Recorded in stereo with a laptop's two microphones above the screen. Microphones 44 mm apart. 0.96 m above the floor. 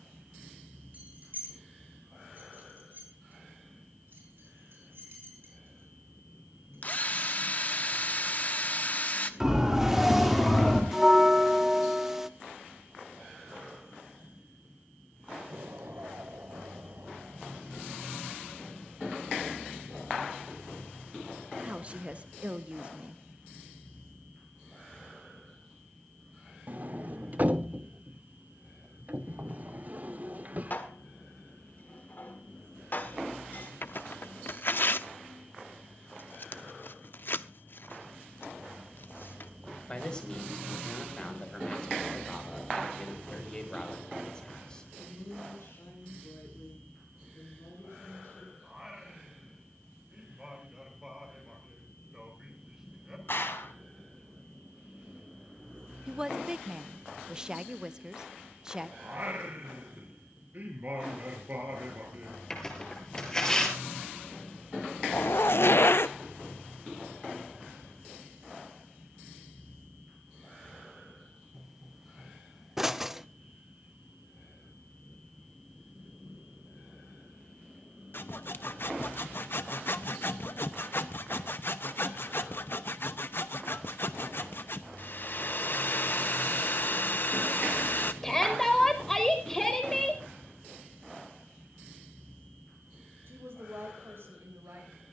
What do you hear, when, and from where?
0.9 s keys jangling: 40° right (ahead or behind), 7 m; by 7.7 s 75° right (ahead or behind), 6.5 m
6.8 s a drill: 40° left (ahead or behind), 1.0 m
9.4 s a siren: 15° right (ahead or behind), 3 m; by 10.8 s 5° left (ahead or behind), 3 m
10.9 s a bell: 10° right (ahead or behind), 0.9 m
15.5 s an explosion: 50° right (ahead or behind), 1.7 m
21.6 s a woman speaking: 30° right (ahead or behind), 1.2 m
26.7 s a sliding door: 40° right (ahead or behind), 1.0 m
30.7 s dishes clattering: 50° left (ahead or behind), 1.7 m
33.8 s tearing paper: 55° left (ahead or behind), 0.7 m
39.9 s a man speaking: 20° left (ahead or behind), 5.5 m
45.0 s a woman speaking: 80° left, 9.5 m
48.6 s singing: 10° right (ahead or behind), 3.5 m
53.3 s a gunshot: 60° left (ahead or behind), 2 m
56.1 s a woman speaking: 20° right (ahead or behind), 0.7 m
59.0 s singing: 45° right (ahead or behind), 5 m
62.5 s tearing paper: 15° left (ahead or behind), 3 m
65.1 s a zipper: 65° left (ahead or behind), 0.5 m
71.5 s a pop: 10° right (ahead or behind), 0.7 m
78.1 s sawing: 55° left (ahead or behind), 1.0 m
85.0 s a hair dryer: 50° left (ahead or behind), 1.1 m
88.2 s a shout: 10° left (ahead or behind), 5 m
93.3 s a woman speaking: 65° right (ahead or behind), 7 m